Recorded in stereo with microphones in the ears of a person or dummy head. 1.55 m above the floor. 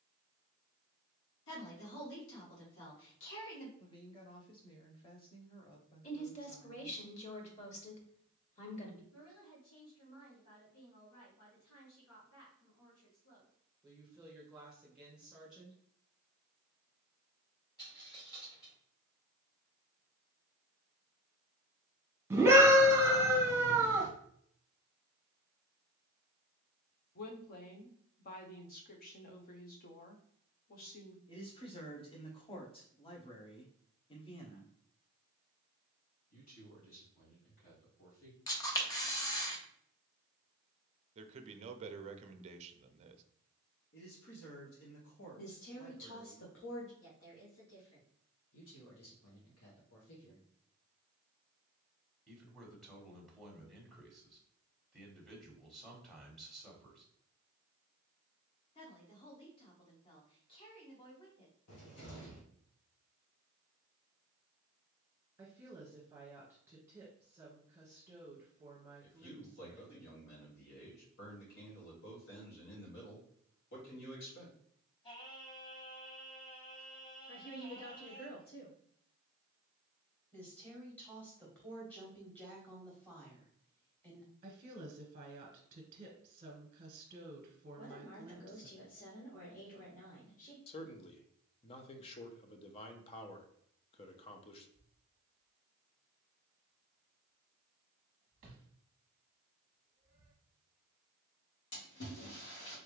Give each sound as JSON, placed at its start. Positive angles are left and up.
{"t": 1.5, "sound": "a woman speaking", "side_deg": 70, "distance_m": 2.5}
{"t": 3.8, "sound": "a woman speaking", "side_deg": 30, "distance_m": 0.9}
{"t": 6.0, "sound": "a woman speaking", "side_deg": 40, "distance_m": 1.4}
{"t": 9.1, "sound": "a woman speaking", "side_deg": 85, "distance_m": 1.4}
{"t": 13.8, "sound": "a woman speaking", "side_deg": 0, "distance_m": 1.8}
{"t": 17.8, "sound": "a dropped coin", "side_deg": 25, "distance_m": 1.8}
{"t": 22.3, "sound": "a scream", "side_deg": -10, "distance_m": 1.1}
{"t": 27.1, "sound": "a woman speaking", "side_deg": 50, "distance_m": 0.8}
{"t": 31.3, "sound": "a man speaking", "side_deg": 35, "distance_m": 0.9}
{"t": 36.3, "sound": "a man speaking", "side_deg": 55, "distance_m": 2.5}
{"t": 38.5, "sound": "a camera shutter", "side_deg": 20, "distance_m": 0.8}
{"t": 41.1, "sound": "a man speaking", "side_deg": -35, "distance_m": 0.6}
{"t": 43.9, "sound": "a man speaking", "side_deg": 65, "distance_m": 1.0}
{"t": 45.4, "sound": "a woman speaking", "side_deg": 70, "distance_m": 0.9}
{"t": 47.0, "sound": "a woman speaking", "side_deg": 80, "distance_m": 2.5}
{"t": 48.5, "sound": "a man speaking", "side_deg": 85, "distance_m": 1.3}
{"t": 52.3, "sound": "a man speaking", "side_deg": 5, "distance_m": 1.1}
{"t": 58.8, "sound": "a woman speaking", "side_deg": 30, "distance_m": 1.2}
{"t": 61.7, "sound": "a cupboard door", "side_deg": 75, "distance_m": 1.1}
{"t": 65.4, "sound": "a woman speaking", "side_deg": -15, "distance_m": 1.3}
{"t": 69.0, "sound": "a man speaking", "side_deg": 70, "distance_m": 2.5}
{"t": 75.0, "sound": "singing", "side_deg": 30, "distance_m": 1.5}
{"t": 77.3, "sound": "a woman speaking", "side_deg": 60, "distance_m": 1.3}
{"t": 80.3, "sound": "a woman speaking", "side_deg": 10, "distance_m": 1.6}
{"t": 84.4, "sound": "a woman speaking", "side_deg": -35, "distance_m": 1.1}
{"t": 87.8, "sound": "a woman speaking", "side_deg": 45, "distance_m": 1.5}
{"t": 90.7, "sound": "a man speaking", "side_deg": 35, "distance_m": 0.7}
{"t": 94.8, "sound": "a thud", "side_deg": -20, "distance_m": 1.1}
{"t": 101.7, "sound": "a splash", "side_deg": 75, "distance_m": 2.5}